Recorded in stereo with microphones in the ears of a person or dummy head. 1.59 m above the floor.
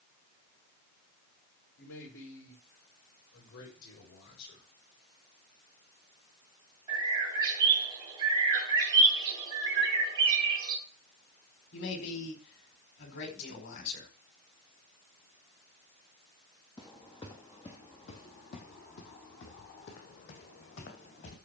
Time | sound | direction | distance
1.8 | a man speaking | 70° left (ahead or behind) | 5 m
6.9 | a bird | 25° right (ahead or behind) | 3.5 m
11.7 | a man speaking | 70° left (ahead or behind) | 4.5 m
16.8 | footsteps | 15° left (ahead or behind) | 3 m